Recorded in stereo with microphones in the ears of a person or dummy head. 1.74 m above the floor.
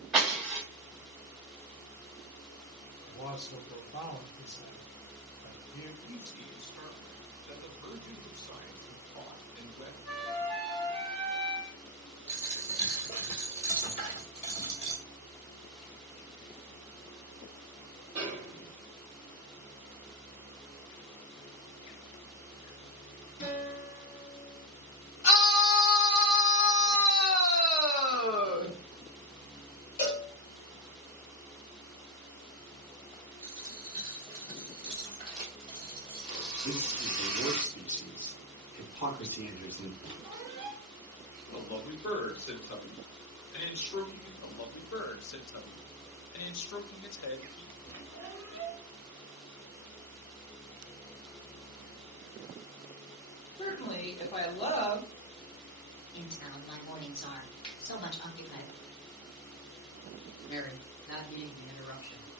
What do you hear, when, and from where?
0.1 s breaking glass: centre (ahead or behind), 1.2 m
3.1 s a man speaking: 50° left (ahead or behind), 1.0 m
6.0 s a man speaking: 85° left, 1.8 m
10.1 s a flute: 5° left (ahead or behind), 1.1 m
12.3 s a dropped coin: 25° left (ahead or behind), 1.8 m
18.1 s a snare drum: 20° right (ahead or behind), 1.3 m
23.4 s a guitar: 65° left (ahead or behind), 1.3 m
25.2 s a scream: 65° left (ahead or behind), 0.9 m
30.0 s a cowbell: 45° left (ahead or behind), 1.8 m
33.4 s a dropped coin: 15° left (ahead or behind), 1.1 m
35.3 s tearing paper: 40° left (ahead or behind), 1.3 m
36.6 s a man speaking: 40° left (ahead or behind), 2.5 m
40.0 s a squeak: 35° left (ahead or behind), 1.4 m
41.5 s a man speaking: 60° left (ahead or behind), 1.8 m
44.4 s a man speaking: 80° left, 0.6 m
47.9 s a squeak: 5° left (ahead or behind), 1.6 m
53.6 s a woman speaking: 30° left (ahead or behind), 1.0 m
56.1 s a woman speaking: 60° left (ahead or behind), 1.3 m
57.6 s a finger snap: 25° left (ahead or behind), 1.0 m
60.5 s a man speaking: 60° left (ahead or behind), 1.2 m